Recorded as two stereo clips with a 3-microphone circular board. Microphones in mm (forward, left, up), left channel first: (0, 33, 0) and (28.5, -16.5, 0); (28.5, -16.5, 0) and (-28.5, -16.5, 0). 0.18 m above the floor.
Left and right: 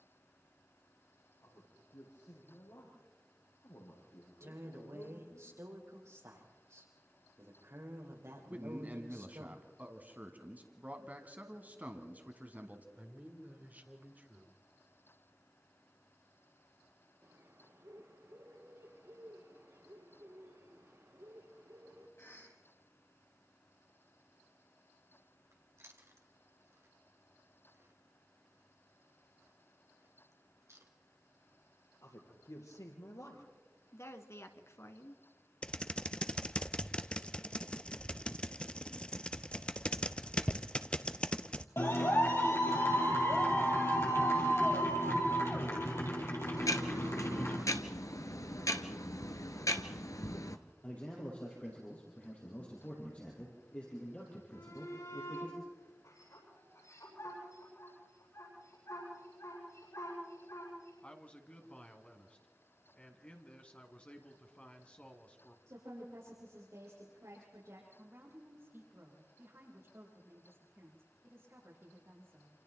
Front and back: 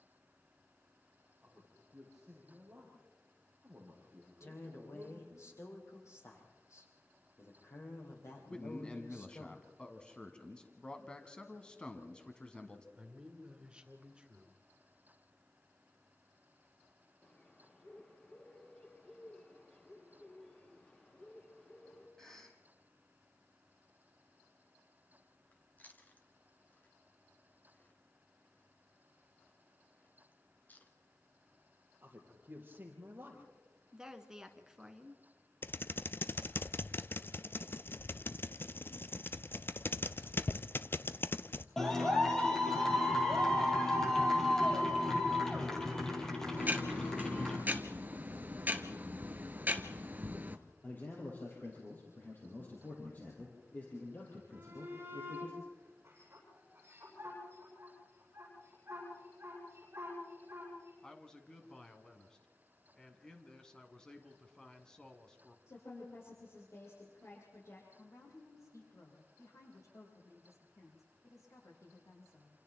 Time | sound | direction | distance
1.4 | a man speaking | 105° left | 6.5 m
4.4 | a woman speaking | 30° right | 5.5 m
8.5 | a man speaking | 55° right | 1.5 m
12.9 | a man speaking | 110° right | 2.5 m
17.2 | a bird | 60° right | 4 m
22.2 | a cough | 80° left | 5.5 m
25.5 | chewing | 50° right | 2 m
32.0 | a man speaking | 130° left | 3.5 m
33.9 | a woman speaking | 100° left | 1.5 m
35.6 | typing on a keyboard | 45° left | 0.6 m
41.8 | a clap | 80° left | 4.5 m
46.6 | ticking | 120° left | 1.1 m
50.8 | a man speaking | 55° left | 4.5 m
54.5 | a shout | 130° left | 9 m
61.0 | a man speaking | 65° left | 1.8 m
65.7 | a woman speaking | 35° right | 6.5 m
68.0 | a woman speaking | 15° right | 8.5 m